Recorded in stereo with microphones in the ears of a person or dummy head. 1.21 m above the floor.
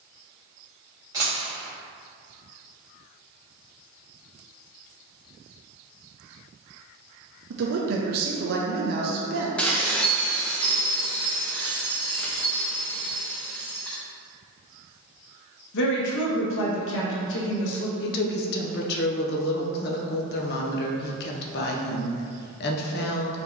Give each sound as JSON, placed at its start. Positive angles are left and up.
{"t": 1.1, "sound": "a dropped coin", "side_deg": -15, "distance_m": 1.7}
{"t": 7.5, "sound": "a man speaking", "side_deg": -55, "distance_m": 0.6}
{"t": 9.6, "sound": "dishes clattering", "side_deg": 5, "distance_m": 0.6}
{"t": 15.7, "sound": "a woman speaking", "side_deg": 70, "distance_m": 0.9}
{"t": 18.0, "sound": "a woman speaking", "side_deg": 50, "distance_m": 0.6}